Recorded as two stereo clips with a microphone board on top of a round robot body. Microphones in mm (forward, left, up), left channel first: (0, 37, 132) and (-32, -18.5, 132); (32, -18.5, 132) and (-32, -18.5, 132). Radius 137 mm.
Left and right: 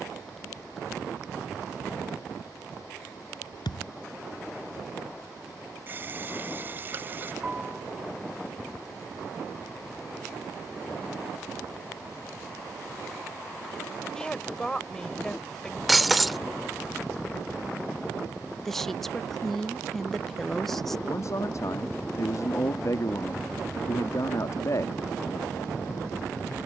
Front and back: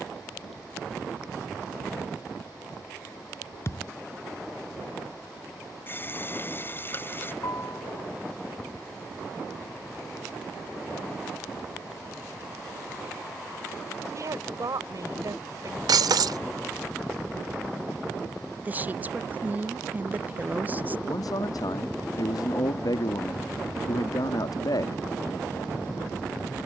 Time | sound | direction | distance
3.6 | a thud | 50° left | ?
5.9 | a running tap | 60° right | ?
7.4 | a piano | 45° right | ?
14.1 | a woman speaking | 140° left | ?
15.9 | breaking glass | 150° left | ?
18.6 | a woman speaking | 140° left | ?
21.1 | a man speaking | 20° left | ?